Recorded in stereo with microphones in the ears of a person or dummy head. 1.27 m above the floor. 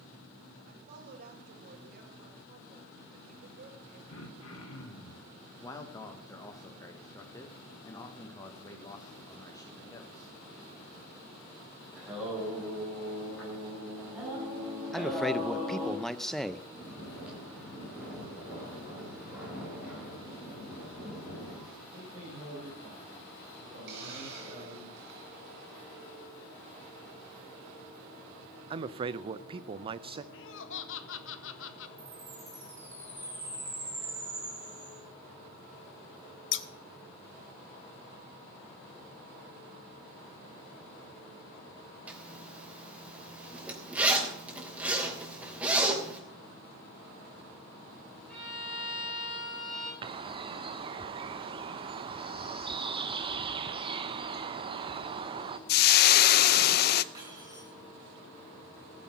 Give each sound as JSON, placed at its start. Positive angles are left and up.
{"t": 0.7, "sound": "a woman speaking", "side_deg": -55, "distance_m": 5.0}
{"t": 4.1, "sound": "throat clearing", "side_deg": 85, "distance_m": 3.0}
{"t": 5.6, "sound": "a man speaking", "side_deg": 20, "distance_m": 1.6}
{"t": 11.9, "sound": "singing", "side_deg": 0, "distance_m": 8.0}
{"t": 14.9, "sound": "a man speaking", "side_deg": 0, "distance_m": 0.7}
{"t": 16.7, "sound": "snoring", "side_deg": 0, "distance_m": 7.5}
{"t": 21.9, "sound": "a man speaking", "side_deg": -35, "distance_m": 6.0}
{"t": 23.9, "sound": "a hiss", "side_deg": -60, "distance_m": 2.0}
{"t": 28.7, "sound": "a man speaking", "side_deg": -25, "distance_m": 0.6}
{"t": 30.3, "sound": "laughter", "side_deg": 75, "distance_m": 1.7}
{"t": 32.0, "sound": "a chime", "side_deg": -15, "distance_m": 4.0}
{"t": 36.5, "sound": "scissors", "side_deg": 55, "distance_m": 0.7}
{"t": 42.1, "sound": "a zipper", "side_deg": -10, "distance_m": 3.0}
{"t": 48.3, "sound": "a violin", "side_deg": 10, "distance_m": 8.5}
{"t": 50.0, "sound": "a bird", "side_deg": -25, "distance_m": 0.9}
{"t": 55.7, "sound": "frying", "side_deg": 55, "distance_m": 0.7}
{"t": 57.1, "sound": "cutlery clinking", "side_deg": -20, "distance_m": 8.5}